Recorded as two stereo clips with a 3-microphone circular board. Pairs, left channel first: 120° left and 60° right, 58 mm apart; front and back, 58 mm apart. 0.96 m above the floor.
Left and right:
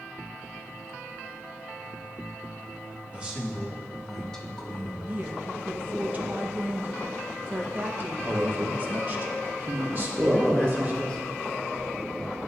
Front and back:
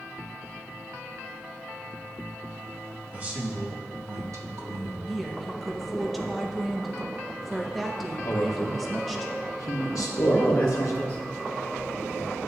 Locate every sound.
3.1 s a man speaking: 115° right, 1.4 m; by 5.0 s 175° left, 1.3 m
5.1 s a woman speaking: 85° right, 0.7 m
8.2 s a man speaking: 10° right, 0.9 m
9.9 s a man speaking: 45° left, 2 m